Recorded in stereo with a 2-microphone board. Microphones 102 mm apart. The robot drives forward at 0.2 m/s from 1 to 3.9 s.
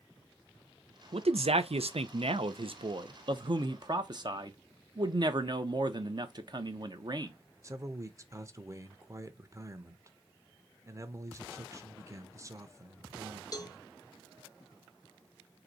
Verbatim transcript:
What did Zacchaeus think now of his boy, of whom he prophesied would never know more than enough to come in when it rained? Several weeks passed away in quiet retirement, and Emily's affliction began to soften and calm.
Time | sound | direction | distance
1.1 | a man speaking | 80° right | 0.5 m
7.6 | a man speaking | 30° right (ahead or behind) | 0.5 m
13.5 | a cowbell | 35° left (ahead or behind) | 0.6 m